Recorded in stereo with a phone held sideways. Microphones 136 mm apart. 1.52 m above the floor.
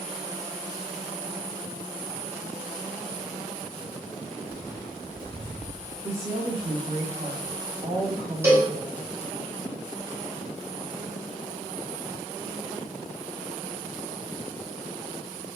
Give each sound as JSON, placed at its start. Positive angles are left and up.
{"t": 4.4, "sound": "footsteps", "side_deg": 20, "distance_m": 1.9}
{"t": 6.0, "sound": "a woman speaking", "side_deg": -50, "distance_m": 1.9}
{"t": 8.4, "sound": "a cowbell", "side_deg": -20, "distance_m": 1.7}